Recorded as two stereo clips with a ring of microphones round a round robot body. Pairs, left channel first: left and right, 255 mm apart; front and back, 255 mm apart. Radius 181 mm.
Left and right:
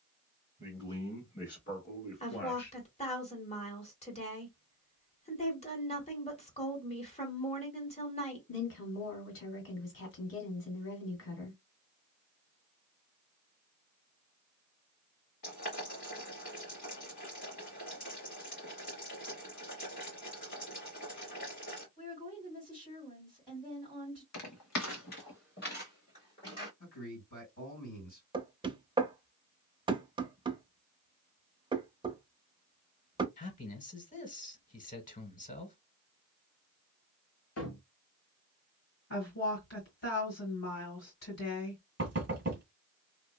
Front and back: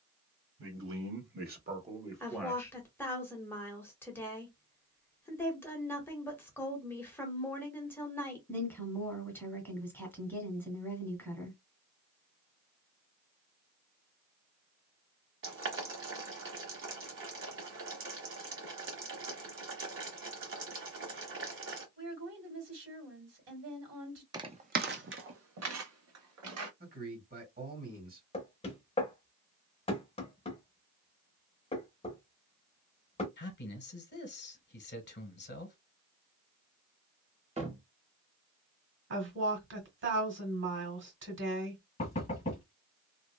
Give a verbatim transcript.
They gleam, they sparkle, they flash. I've walked a thousand miles to-day, and they've done nothing but scold me from morning until night. Then come more, which I reckoned was Captain Giddens in the revenue cutter. We were going to Missus Sherwin's, and then on to... Agreed, by all means. Happiness is this, he said to himself. I've walked a thousand miles today.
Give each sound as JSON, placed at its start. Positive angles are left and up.
{"t": 0.6, "sound": "a man speaking", "azimuth_deg": 165, "distance_m": 1.8}
{"t": 2.2, "sound": "a woman speaking", "azimuth_deg": 70, "distance_m": 1.4}
{"t": 8.5, "sound": "a woman speaking", "azimuth_deg": 80, "distance_m": 1.3}
{"t": 15.4, "sound": "boiling", "azimuth_deg": 145, "distance_m": 1.4}
{"t": 22.0, "sound": "a woman speaking", "azimuth_deg": 180, "distance_m": 1.9}
{"t": 24.3, "sound": "footsteps", "azimuth_deg": 105, "distance_m": 0.7}
{"t": 26.8, "sound": "a man speaking", "azimuth_deg": 140, "distance_m": 2.5}
{"t": 28.3, "sound": "knocking", "azimuth_deg": -40, "distance_m": 0.6}
{"t": 33.4, "sound": "a man speaking", "azimuth_deg": 35, "distance_m": 1.4}
{"t": 37.6, "sound": "a cupboard door", "azimuth_deg": 115, "distance_m": 1.3}
{"t": 39.1, "sound": "a woman speaking", "azimuth_deg": 145, "distance_m": 1.9}
{"t": 42.0, "sound": "knocking", "azimuth_deg": -60, "distance_m": 1.2}